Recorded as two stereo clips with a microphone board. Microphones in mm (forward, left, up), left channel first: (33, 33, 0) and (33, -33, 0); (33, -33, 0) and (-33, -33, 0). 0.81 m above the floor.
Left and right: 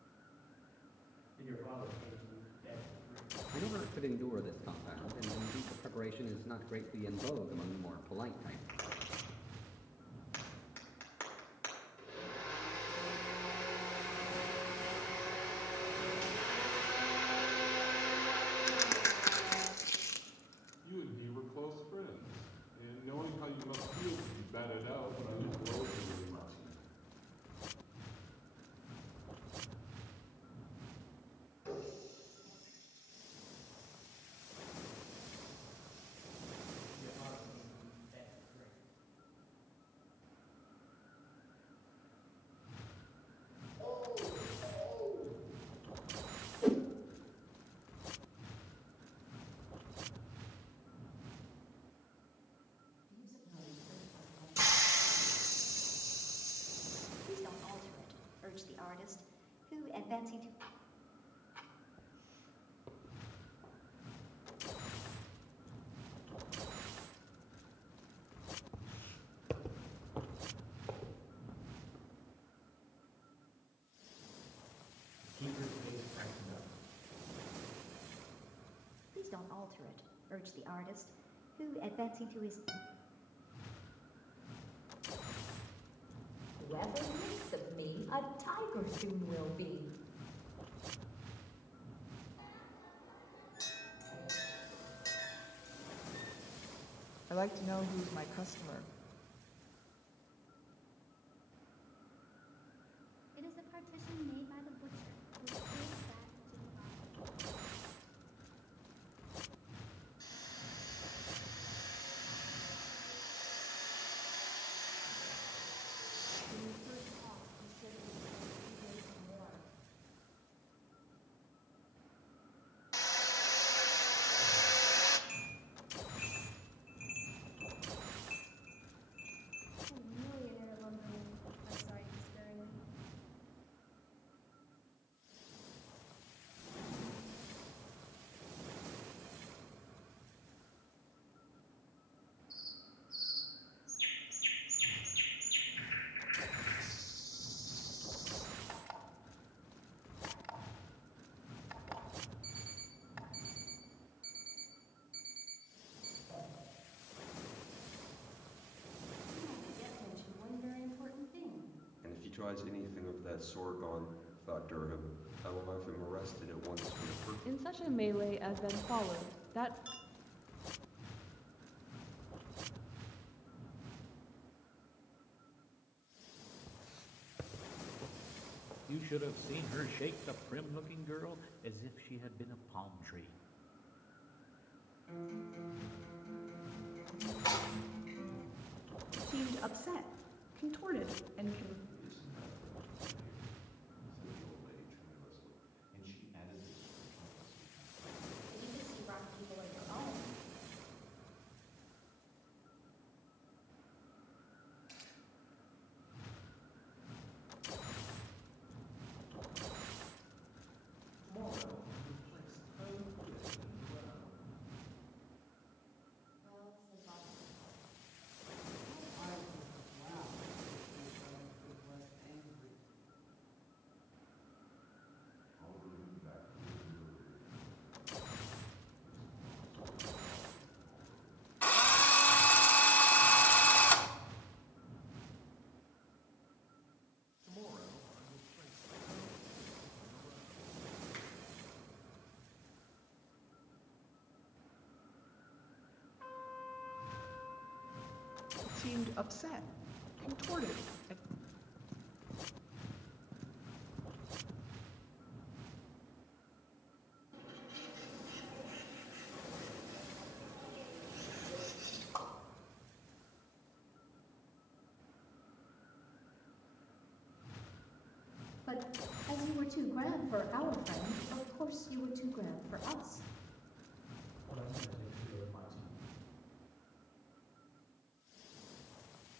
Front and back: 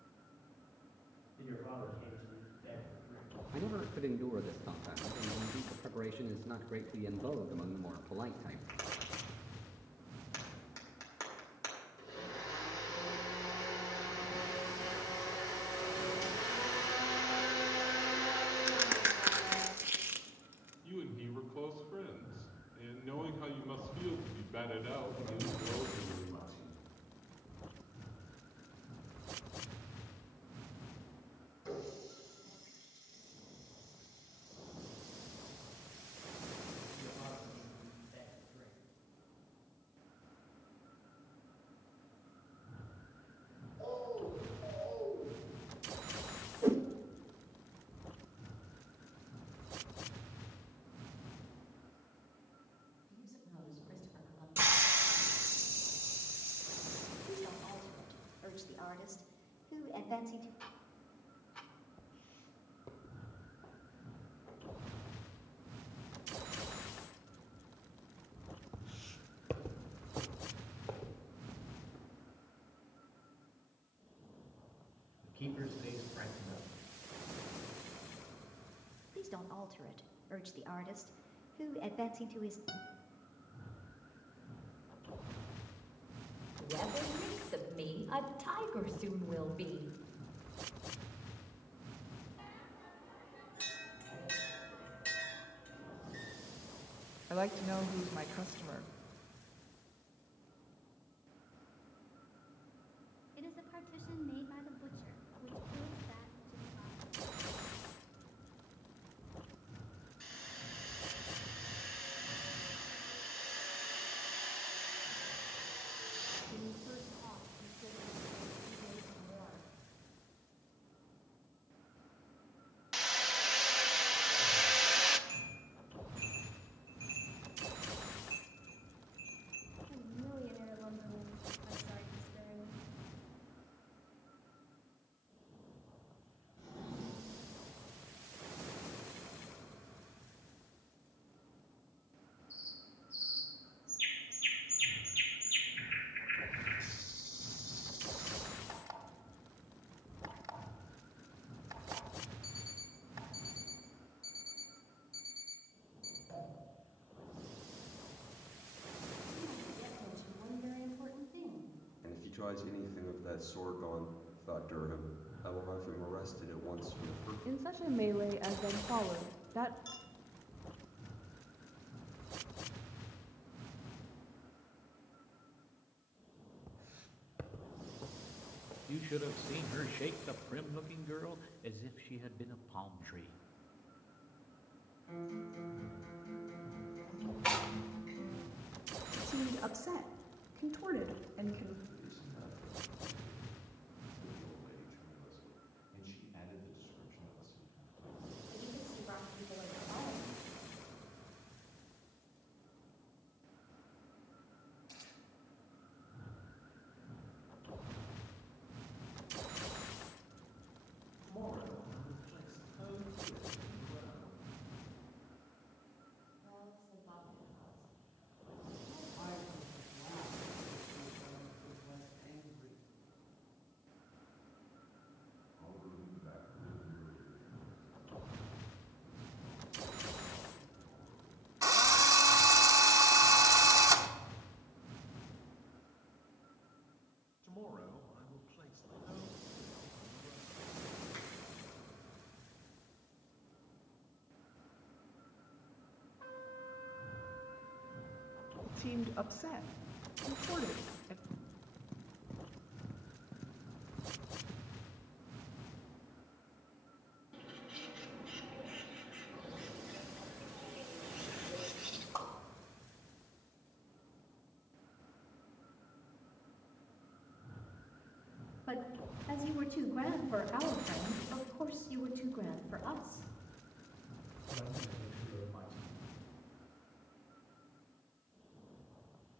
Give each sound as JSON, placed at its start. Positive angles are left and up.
{"t": 1.4, "sound": "a man speaking", "azimuth_deg": -10, "distance_m": 6.0}
{"t": 3.5, "sound": "a man speaking", "azimuth_deg": 140, "distance_m": 0.6}
{"t": 8.7, "sound": "tapping", "azimuth_deg": 30, "distance_m": 2.5}
{"t": 12.0, "sound": "a blender", "azimuth_deg": 20, "distance_m": 3.0}
{"t": 18.7, "sound": "a crack", "azimuth_deg": 125, "distance_m": 0.7}
{"t": 20.8, "sound": "a man speaking", "azimuth_deg": 85, "distance_m": 1.7}
{"t": 25.2, "sound": "a man speaking", "azimuth_deg": -40, "distance_m": 5.5}
{"t": 31.6, "sound": "a running tap", "azimuth_deg": 25, "distance_m": 6.0}
{"t": 36.9, "sound": "a man speaking", "azimuth_deg": 15, "distance_m": 4.0}
{"t": 43.8, "sound": "a bird", "azimuth_deg": 35, "distance_m": 5.0}
{"t": 46.6, "sound": "a whoosh", "azimuth_deg": -170, "distance_m": 0.8}
{"t": 53.1, "sound": "a woman speaking", "azimuth_deg": 25, "distance_m": 5.0}
{"t": 54.6, "sound": "a hiss", "azimuth_deg": -125, "distance_m": 1.1}
{"t": 57.2, "sound": "a woman speaking", "azimuth_deg": -5, "distance_m": 1.7}
{"t": 60.6, "sound": "ticking", "azimuth_deg": -60, "distance_m": 1.1}
{"t": 62.0, "sound": "footsteps", "azimuth_deg": -85, "distance_m": 1.1}
{"t": 68.7, "sound": "footsteps", "azimuth_deg": 100, "distance_m": 1.0}
{"t": 75.2, "sound": "a man speaking", "azimuth_deg": -60, "distance_m": 2.5}
{"t": 79.1, "sound": "a woman speaking", "azimuth_deg": -85, "distance_m": 0.7}
{"t": 82.7, "sound": "a guitar", "azimuth_deg": -10, "distance_m": 0.7}
{"t": 86.6, "sound": "a woman speaking", "azimuth_deg": 105, "distance_m": 1.5}
{"t": 92.4, "sound": "a bell", "azimuth_deg": 65, "distance_m": 1.9}
{"t": 97.3, "sound": "a woman speaking", "azimuth_deg": 110, "distance_m": 0.6}
{"t": 103.4, "sound": "a woman speaking", "azimuth_deg": -55, "distance_m": 1.0}
{"t": 110.2, "sound": "hammering", "azimuth_deg": 75, "distance_m": 3.5}
{"t": 116.5, "sound": "a woman speaking", "azimuth_deg": -70, "distance_m": 1.2}
{"t": 122.9, "sound": "hammering", "azimuth_deg": 95, "distance_m": 0.6}
{"t": 125.3, "sound": "a bell", "azimuth_deg": -15, "distance_m": 2.5}
{"t": 129.9, "sound": "a woman speaking", "azimuth_deg": 130, "distance_m": 1.3}
{"t": 136.6, "sound": "a drawer", "azimuth_deg": 25, "distance_m": 3.5}
{"t": 142.5, "sound": "a bird", "azimuth_deg": 50, "distance_m": 4.0}
{"t": 148.7, "sound": "an alarm clock", "azimuth_deg": -150, "distance_m": 1.4}
{"t": 152.4, "sound": "an alarm clock", "azimuth_deg": -20, "distance_m": 1.7}
{"t": 156.3, "sound": "a pop", "azimuth_deg": -45, "distance_m": 3.0}
{"t": 159.3, "sound": "a woman speaking", "azimuth_deg": -155, "distance_m": 1.6}
{"t": 162.0, "sound": "a man speaking", "azimuth_deg": 15, "distance_m": 1.4}
{"t": 167.4, "sound": "a woman speaking", "azimuth_deg": 170, "distance_m": 0.6}
{"t": 169.8, "sound": "a clink", "azimuth_deg": -15, "distance_m": 0.7}
{"t": 176.7, "sound": "footsteps", "azimuth_deg": -170, "distance_m": 1.1}
{"t": 178.9, "sound": "a man speaking", "azimuth_deg": 50, "distance_m": 0.6}
{"t": 185.1, "sound": "a guitar", "azimuth_deg": -10, "distance_m": 4.5}
{"t": 187.4, "sound": "tearing paper", "azimuth_deg": 75, "distance_m": 1.1}
{"t": 189.1, "sound": "a woman speaking", "azimuth_deg": -150, "distance_m": 1.1}
{"t": 191.9, "sound": "a man speaking", "azimuth_deg": -35, "distance_m": 4.5}
{"t": 198.5, "sound": "a woman speaking", "azimuth_deg": -40, "distance_m": 4.0}
{"t": 204.9, "sound": "a camera shutter", "azimuth_deg": 0, "distance_m": 5.5}
{"t": 211.2, "sound": "a man speaking", "azimuth_deg": 15, "distance_m": 2.0}
{"t": 216.4, "sound": "a woman speaking", "azimuth_deg": 5, "distance_m": 5.0}
{"t": 219.2, "sound": "a woman speaking", "azimuth_deg": -35, "distance_m": 4.5}
{"t": 225.6, "sound": "a man speaking", "azimuth_deg": -45, "distance_m": 4.0}
{"t": 231.6, "sound": "a drill", "azimuth_deg": 150, "distance_m": 0.6}
{"t": 237.4, "sound": "a man speaking", "azimuth_deg": -55, "distance_m": 1.2}
{"t": 241.1, "sound": "a finger snap", "azimuth_deg": 5, "distance_m": 4.0}
{"t": 246.2, "sound": "a trumpet", "azimuth_deg": 5, "distance_m": 1.4}
{"t": 248.6, "sound": "a woman speaking", "azimuth_deg": 10, "distance_m": 0.7}
{"t": 251.2, "sound": "tapping", "azimuth_deg": -65, "distance_m": 1.1}
{"t": 257.3, "sound": "a bird", "azimuth_deg": -105, "distance_m": 1.2}
{"t": 262.1, "sound": "a whoosh", "azimuth_deg": 45, "distance_m": 1.6}
{"t": 268.7, "sound": "a woman speaking", "azimuth_deg": 60, "distance_m": 1.5}
{"t": 274.5, "sound": "a man speaking", "azimuth_deg": 70, "distance_m": 3.5}